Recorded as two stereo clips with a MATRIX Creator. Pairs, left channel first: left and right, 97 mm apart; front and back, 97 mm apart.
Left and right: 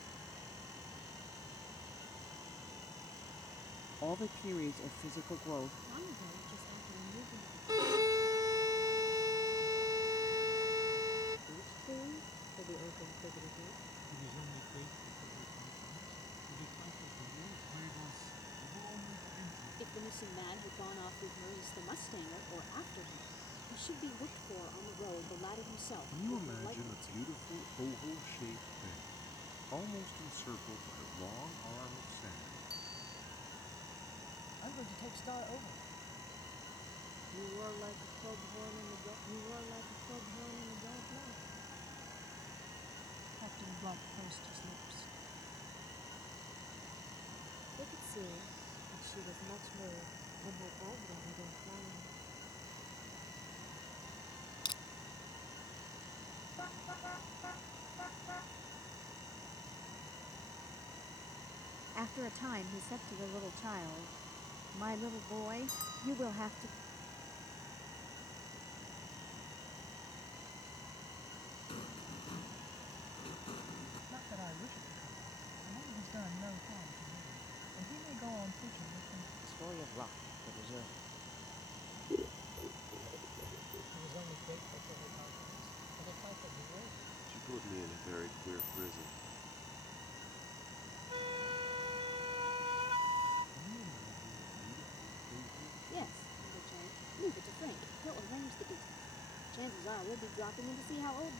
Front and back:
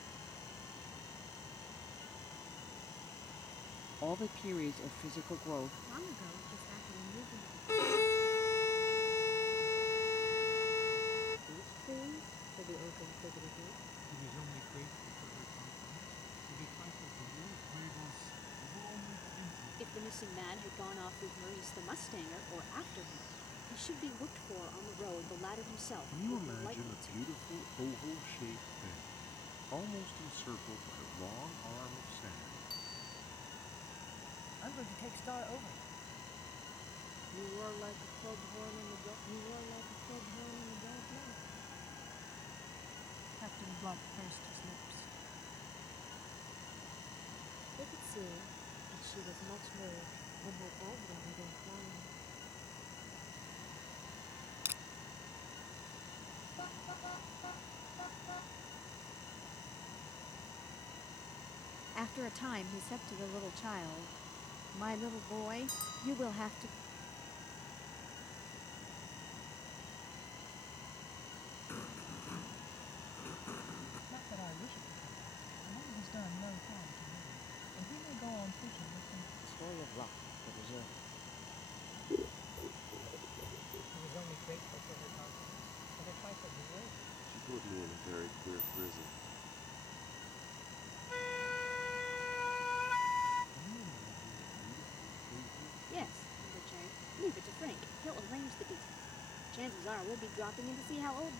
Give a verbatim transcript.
All the periods of physical growth long ago just after removing each phase for the open figurative. It is only grateful for her confidence to be titled the Lord Quavo's Warm Winter. If the missing man had gone off with Maurice the Mustanger or after him, he should be looked for on the road the latter himself. Can you imagine a beautiful oval-shaped bed, almost encircled by a long arm of sand? I'm going to take Star over. You roar like a club horn in the dark. You roar like a club horn in the dark night. Captain Blood pursed his lips. They could see that she was much more than her already been planning. After a time, he said to the little child, "My little boy, you will have to..." Not that I wish it to come back. The man has done no harm to me, and he may go on fishing with him. Story of luck that was a... He was only grateful for her confidence, for the type of the world. She put me in a very queer prison. Yes, Mister Chang. Leave it to Frank. He'll arrange the details. Chances are we'll be dropping in to see how old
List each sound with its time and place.
4.0 s a woman speaking: 70° left
5.9 s a woman speaking: 105° right
7.7 s a violin: 50° right
11.5 s a woman speaking: 130° left
14.1 s a man speaking: 75° left
17.7 s a man speaking: 140° right
19.8 s a woman speaking: 85° left
26.1 s a man speaking: 55° left
32.7 s a bicycle bell: 40° left
34.6 s a man speaking: 70° left
37.3 s a woman speaking: 115° right
39.3 s a woman speaking: 15° right
43.4 s a woman speaking: 110° right
47.8 s a woman speaking: 135° right
54.6 s crushing: 115° left
56.6 s a car horn: 25° left
62.0 s a woman speaking: 95° right
65.7 s a bell: 40° right
71.7 s a rattle: 65° left
74.1 s a woman speaking: 30° right
79.4 s a man speaking: 5° right
82.1 s scissors: 150° right
83.9 s a man speaking: 70° right
87.3 s a man speaking: 165° right
88.6 s a chime: 70° right
91.1 s a flute: 85° right
93.5 s a man speaking: 35° right
95.9 s a woman speaking: 100° left